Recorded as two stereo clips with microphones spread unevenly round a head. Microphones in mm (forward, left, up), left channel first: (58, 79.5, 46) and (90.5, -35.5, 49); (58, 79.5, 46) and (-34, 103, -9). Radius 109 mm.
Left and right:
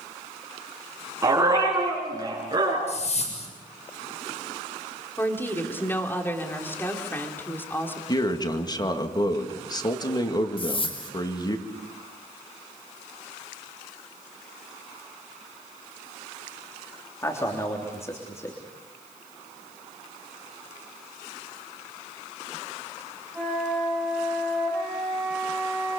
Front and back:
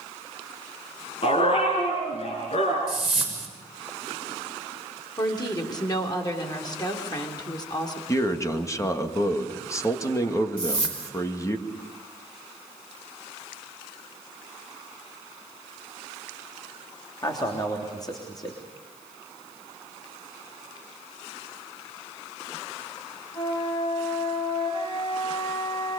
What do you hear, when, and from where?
1.2 s a dog barking: 10° right, 7 m; by 2.8 s 15° right, 8 m
2.9 s a whoosh: 80° left, 6.5 m
5.2 s a woman speaking: 35° left, 3.5 m
8.1 s a man speaking: 50° left, 2.5 m
10.6 s a whoosh: 65° left, 4.5 m
17.2 s a man speaking: 40° left, 3 m
23.4 s a flute: 15° left, 8.5 m